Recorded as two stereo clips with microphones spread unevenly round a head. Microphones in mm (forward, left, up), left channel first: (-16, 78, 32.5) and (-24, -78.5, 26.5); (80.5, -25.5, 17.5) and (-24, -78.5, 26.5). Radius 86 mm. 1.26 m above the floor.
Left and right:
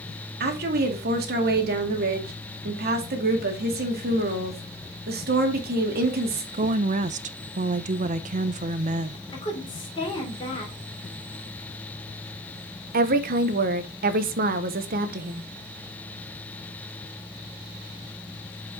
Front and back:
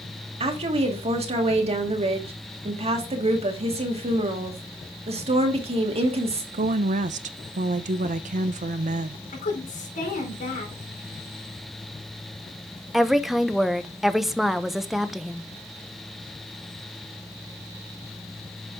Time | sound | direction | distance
0.4 | a woman speaking | 120° right | 2 m
6.5 | a woman speaking | 140° right | 0.6 m
9.3 | a woman speaking | 25° left | 4 m
12.9 | a woman speaking | 65° right | 0.9 m